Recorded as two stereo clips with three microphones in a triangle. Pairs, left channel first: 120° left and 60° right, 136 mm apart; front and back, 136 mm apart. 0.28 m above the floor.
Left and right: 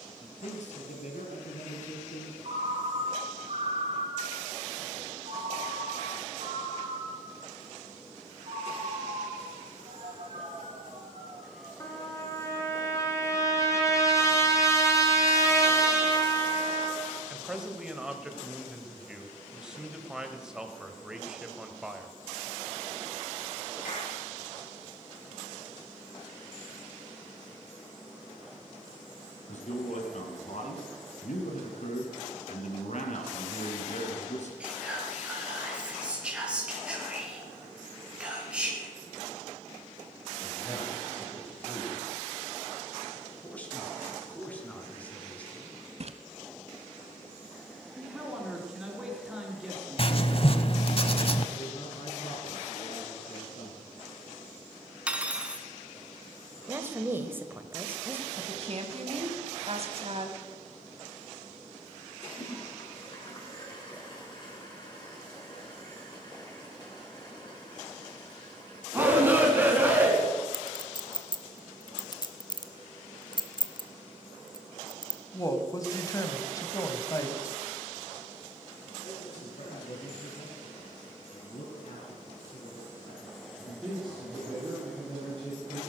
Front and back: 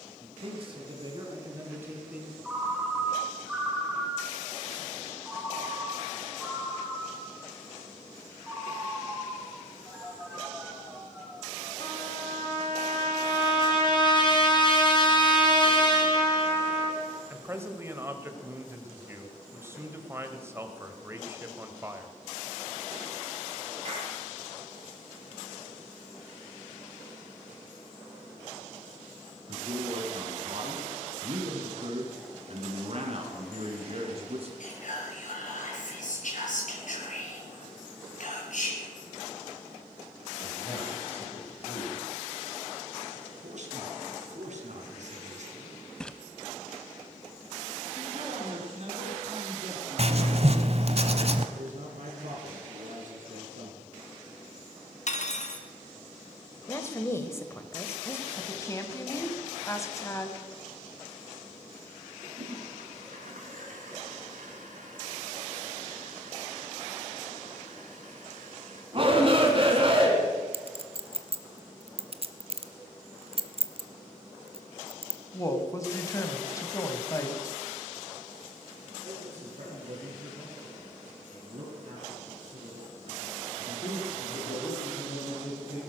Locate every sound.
0.2 s a man speaking: 150° left, 2.5 m; by 2.3 s 100° left, 3.5 m
2.4 s a ringtone: 95° right, 5.5 m
5.2 s a ringtone: 85° right, 4.5 m
11.8 s a trumpet: 55° left, 3 m
17.3 s a man speaking: 135° right, 1.5 m
23.9 s a clap: 140° left, 6 m
29.5 s a man speaking: 145° left, 3.5 m
34.6 s whispering: 20° left, 5 m
40.4 s a man speaking: 40° left, 6.5 m
43.4 s a man speaking: 160° right, 3.5 m
46.0 s a splash: 85° right, 0.8 m
48.0 s a man speaking: 145° right, 4 m
50.0 s writing: 155° left, 0.9 m
51.5 s a man speaking: 160° left, 3.5 m
55.1 s cutlery clinking: 20° left, 1.9 m
56.7 s a woman speaking: 25° right, 1.3 m
58.3 s a woman speaking: 60° right, 1.8 m
62.2 s a toilet flushing: 175° left, 4 m
68.9 s a shout: 135° right, 3 m
70.5 s a clink: 165° left, 0.8 m
75.3 s a woman speaking: 60° left, 1.7 m
79.0 s a man speaking: 150° left, 6 m
83.6 s a man speaking: 25° left, 7.5 m